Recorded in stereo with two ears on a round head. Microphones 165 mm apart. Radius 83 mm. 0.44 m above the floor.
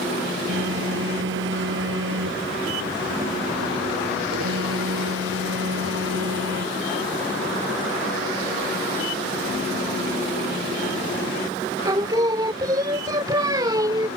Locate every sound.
0.5 s a phone buzzing: 70° right (ahead or behind)
11.8 s singing: 25° right (ahead or behind)